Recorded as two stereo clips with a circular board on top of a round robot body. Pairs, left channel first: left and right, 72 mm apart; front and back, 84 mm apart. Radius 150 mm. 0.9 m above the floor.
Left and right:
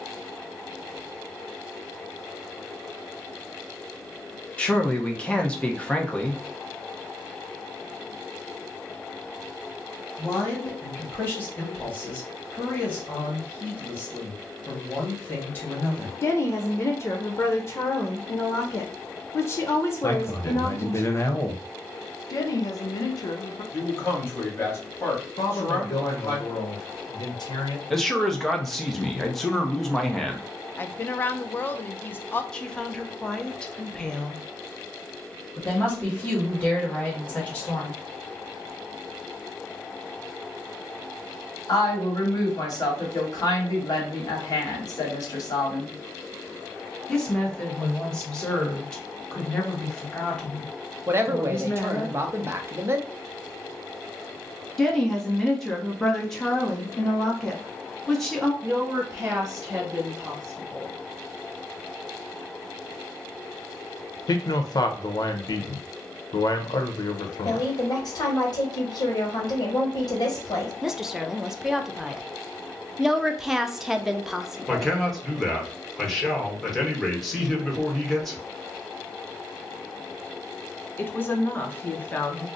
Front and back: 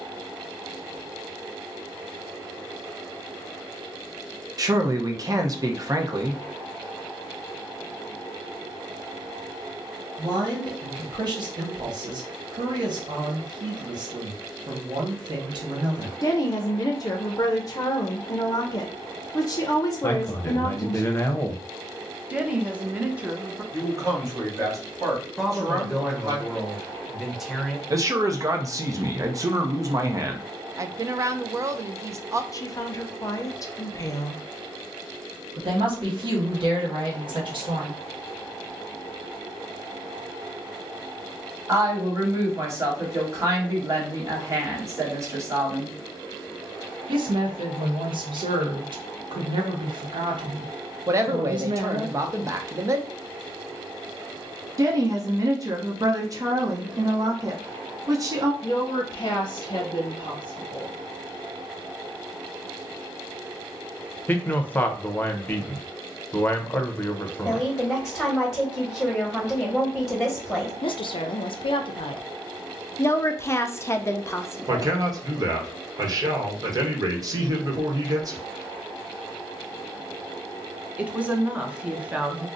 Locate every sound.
4.6 s a man speaking: 160° left, 0.8 m
10.2 s a man speaking: 155° left, 1.5 m
16.2 s a woman speaking: 45° left, 0.6 m
20.0 s a man speaking: 55° left, 0.8 m
22.3 s a woman speaking: 110° left, 0.8 m
23.7 s a man speaking: 145° left, 1.6 m
25.4 s a man speaking: 95° left, 0.9 m
27.9 s a man speaking: 175° left, 0.7 m
30.8 s a woman speaking: 140° left, 0.5 m
32.5 s a woman speaking: 15° left, 0.7 m
35.6 s a woman speaking: 160° left, 1.4 m
41.7 s a woman speaking: 130° left, 1.3 m
47.1 s a woman speaking: 170° left, 0.9 m
51.1 s a man speaking: 135° right, 0.7 m
54.8 s a woman speaking: 175° left, 0.9 m
58.6 s a woman speaking: 35° right, 0.9 m
64.3 s a man speaking: 70° left, 0.7 m
67.5 s a woman speaking: 90° left, 1.2 m
70.8 s a woman speaking: 5° right, 0.5 m
73.0 s a woman speaking: 10° right, 0.6 m
74.7 s a man speaking: 175° left, 1.2 m
81.0 s a woman speaking: 120° left, 0.8 m